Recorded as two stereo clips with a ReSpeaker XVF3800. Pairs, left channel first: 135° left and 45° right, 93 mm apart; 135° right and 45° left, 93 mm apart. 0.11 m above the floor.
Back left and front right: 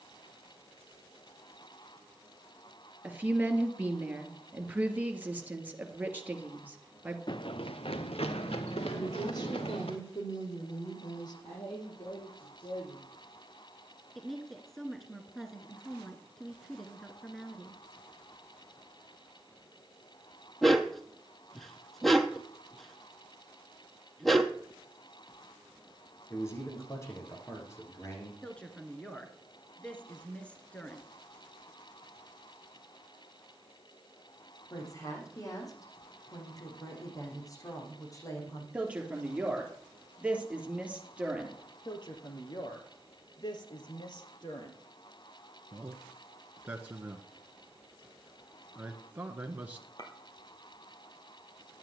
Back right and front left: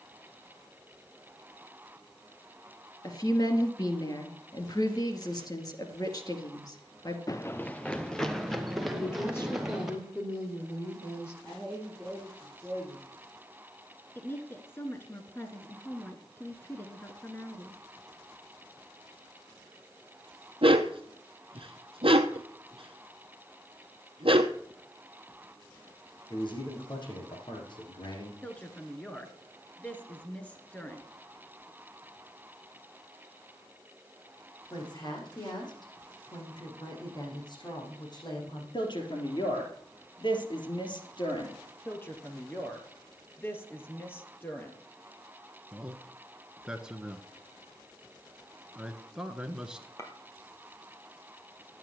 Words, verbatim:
A few men have been there and proved the existence of rich diggings by... The disregarded familiarly as I don't tell you. It makes it so much more pleasant and homelike to be treated without formality. It was even clutching at the hearts of Granny. Filter from New York. This is Miss Durant. Whence hat? He asked, pointing to a brightly banded straw which lay upon... Filter from New York. This is Miss Durant. Filter from New York. This is Miss Durant. Oh, that's enough. I thought I must...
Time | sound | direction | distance
3.0 | a woman speaking | 110° right | 2 m
7.3 | running footsteps | 175° left | 0.6 m
8.9 | a woman speaking | 165° left | 3 m
11.4 | a man speaking | 155° left | 5 m
14.2 | a woman speaking | 140° right | 1.3 m
20.6 | a dog barking | 45° left | 1.2 m
26.3 | a man speaking | 165° right | 5 m
28.4 | a woman speaking | straight behind | 1.7 m
34.7 | a woman speaking | 175° right | 6 m
38.7 | a woman speaking | 120° right | 3 m
41.9 | a woman speaking | 160° left | 2.5 m
45.7 | a man speaking | 20° right | 1.1 m
50.0 | a clink | 175° left | 1.7 m